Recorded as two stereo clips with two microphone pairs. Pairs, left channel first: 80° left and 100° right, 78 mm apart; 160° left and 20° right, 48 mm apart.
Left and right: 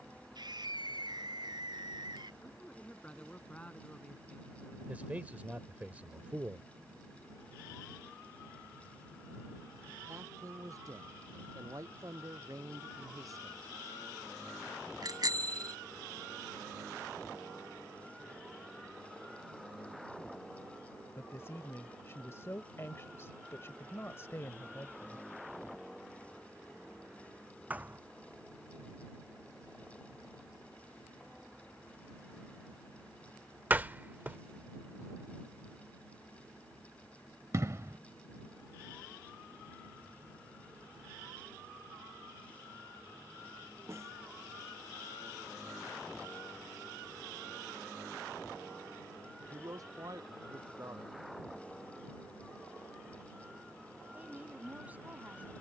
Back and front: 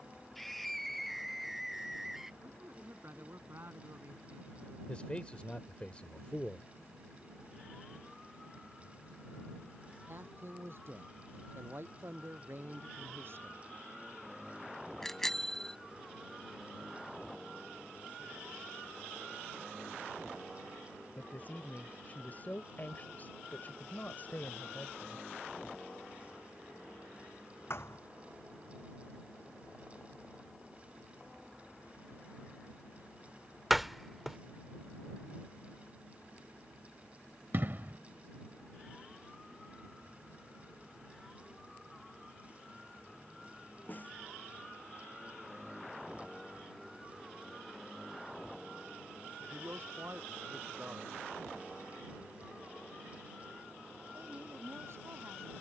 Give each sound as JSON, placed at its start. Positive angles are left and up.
{"t": 0.3, "sound": "a scream", "azimuth_deg": -110}
{"t": 2.4, "sound": "a man speaking", "azimuth_deg": 10}
{"t": 4.9, "sound": "a man speaking", "azimuth_deg": -150}
{"t": 10.1, "sound": "a man speaking", "azimuth_deg": -55}
{"t": 15.0, "sound": "a bicycle bell", "azimuth_deg": -115}
{"t": 21.1, "sound": "a woman speaking", "azimuth_deg": 125}
{"t": 27.7, "sound": "a thud", "azimuth_deg": -165}
{"t": 33.7, "sound": "a door slam", "azimuth_deg": -105}
{"t": 37.5, "sound": "an explosion", "azimuth_deg": -55}
{"t": 43.9, "sound": "a snare drum", "azimuth_deg": -150}
{"t": 49.5, "sound": "a man speaking", "azimuth_deg": -60}
{"t": 54.1, "sound": "a woman speaking", "azimuth_deg": -30}